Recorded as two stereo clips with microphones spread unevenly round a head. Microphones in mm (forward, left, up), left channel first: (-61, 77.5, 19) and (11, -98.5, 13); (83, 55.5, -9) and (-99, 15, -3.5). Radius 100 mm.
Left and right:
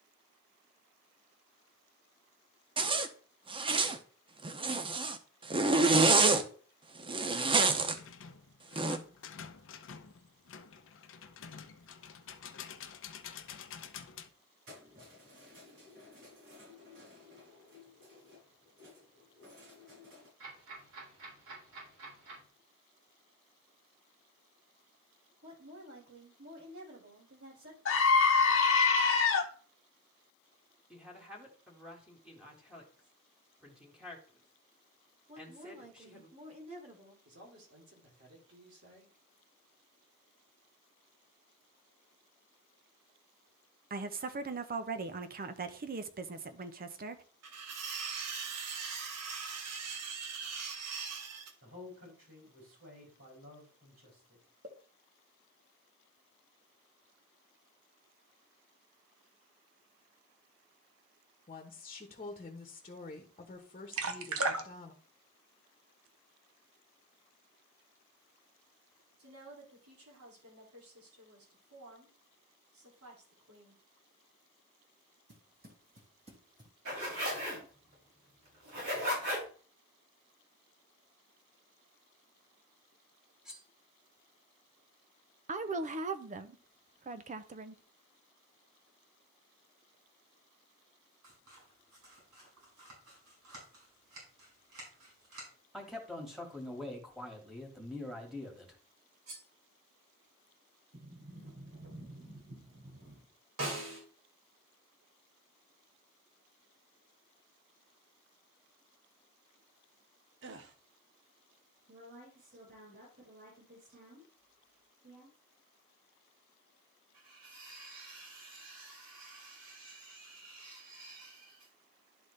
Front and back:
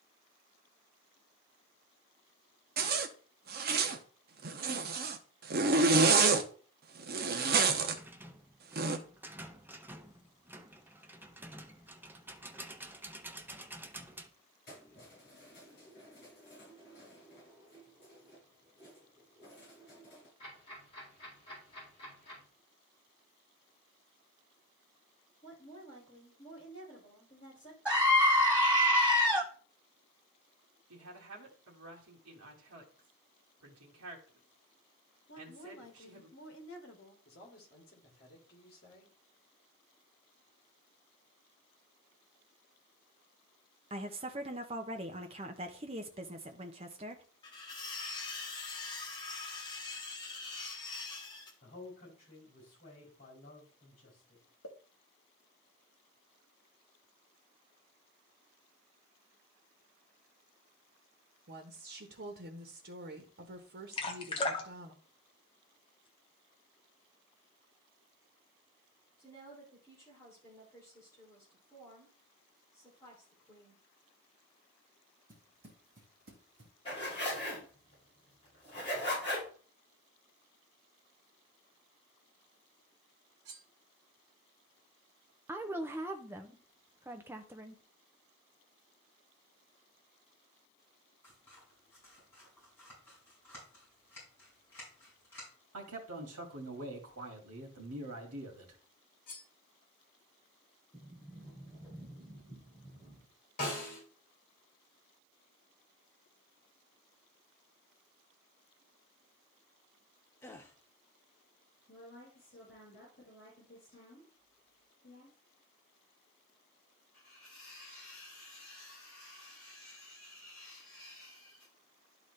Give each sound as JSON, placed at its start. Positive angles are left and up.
{"t": 2.8, "sound": "a zipper", "azimuth_deg": -130, "distance_m": 0.7}
{"t": 8.0, "sound": "a rattle", "azimuth_deg": 115, "distance_m": 0.7}
{"t": 14.7, "sound": "keys jangling", "azimuth_deg": -35, "distance_m": 6.5}
{"t": 20.4, "sound": "ticking", "azimuth_deg": -50, "distance_m": 4.0}
{"t": 25.4, "sound": "a woman speaking", "azimuth_deg": -60, "distance_m": 5.0}
{"t": 27.9, "sound": "a scream", "azimuth_deg": 110, "distance_m": 1.0}
{"t": 30.9, "sound": "a woman speaking", "azimuth_deg": -155, "distance_m": 1.7}
{"t": 35.3, "sound": "a woman speaking", "azimuth_deg": -15, "distance_m": 1.6}
{"t": 37.2, "sound": "a man speaking", "azimuth_deg": -35, "distance_m": 2.5}
{"t": 43.9, "sound": "a woman speaking", "azimuth_deg": -105, "distance_m": 0.7}
{"t": 47.4, "sound": "cutlery clinking", "azimuth_deg": -55, "distance_m": 1.1}
{"t": 51.6, "sound": "a man speaking", "azimuth_deg": -40, "distance_m": 5.5}
{"t": 54.6, "sound": "a pop", "azimuth_deg": -15, "distance_m": 1.2}
{"t": 61.5, "sound": "a woman speaking", "azimuth_deg": 170, "distance_m": 1.2}
{"t": 63.9, "sound": "dripping", "azimuth_deg": -50, "distance_m": 0.9}
{"t": 69.2, "sound": "a woman speaking", "azimuth_deg": -65, "distance_m": 3.0}
{"t": 75.3, "sound": "footsteps", "azimuth_deg": -95, "distance_m": 3.5}
{"t": 76.8, "sound": "a zipper", "azimuth_deg": -55, "distance_m": 5.5}
{"t": 83.5, "sound": "cutlery clinking", "azimuth_deg": -155, "distance_m": 1.5}
{"t": 85.5, "sound": "a woman speaking", "azimuth_deg": -90, "distance_m": 0.5}
{"t": 91.2, "sound": "scissors", "azimuth_deg": -65, "distance_m": 6.0}
{"t": 95.7, "sound": "a man speaking", "azimuth_deg": -155, "distance_m": 2.5}
{"t": 99.3, "sound": "cutlery clinking", "azimuth_deg": -35, "distance_m": 3.5}
{"t": 100.9, "sound": "a sliding door", "azimuth_deg": -75, "distance_m": 2.5}
{"t": 103.6, "sound": "a snare drum", "azimuth_deg": -35, "distance_m": 3.0}
{"t": 110.4, "sound": "a gasp", "azimuth_deg": -65, "distance_m": 0.8}
{"t": 111.9, "sound": "a woman speaking", "azimuth_deg": -30, "distance_m": 5.0}
{"t": 117.1, "sound": "cutlery clinking", "azimuth_deg": -40, "distance_m": 4.5}